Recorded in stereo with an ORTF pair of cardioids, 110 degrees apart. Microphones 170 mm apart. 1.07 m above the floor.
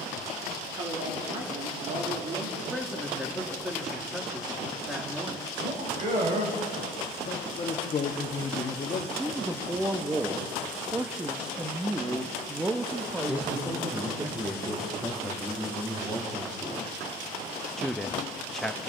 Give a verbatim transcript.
President there put the finishing touches that morning. Yeah. Let us go to the meeting. The King of Four War, horses and mules rose in price over the Judah chapter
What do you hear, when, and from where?
0.6 s a woman speaking: 35° right, 3 m
2.6 s a man speaking: straight ahead, 2 m
5.6 s a man speaking: 40° right, 4.5 m
7.3 s a man speaking: 35° left, 1.3 m
9.2 s a man speaking: 10° right, 1.0 m
13.3 s a man speaking: 15° right, 3 m
17.8 s a man speaking: straight ahead, 0.9 m